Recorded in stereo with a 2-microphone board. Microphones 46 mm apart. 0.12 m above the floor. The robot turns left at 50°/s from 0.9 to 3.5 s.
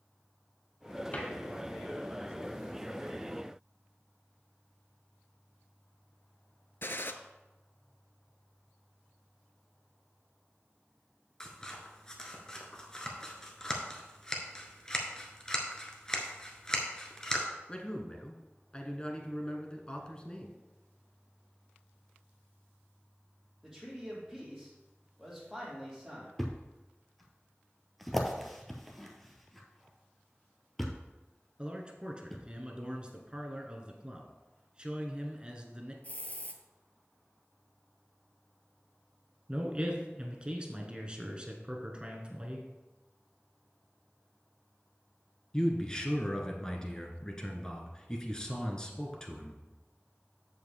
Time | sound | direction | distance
1.1 | a cupboard door | 30° left (ahead or behind) | 1.7 m
6.8 | a gunshot | 55° left (ahead or behind) | 0.5 m
11.4 | scissors | 15° left (ahead or behind) | 1.3 m
17.7 | a man speaking | 20° left (ahead or behind) | 1.1 m
23.6 | a man speaking | 5° right (ahead or behind) | 3.5 m
26.4 | a thud | 5° left (ahead or behind) | 1.0 m
31.6 | a man speaking | 25° right (ahead or behind) | 1.2 m
36.0 | a hiss | 35° left (ahead or behind) | 0.7 m
39.5 | a man speaking | 25° right (ahead or behind) | 1.3 m
45.5 | a man speaking | 15° left (ahead or behind) | 1.3 m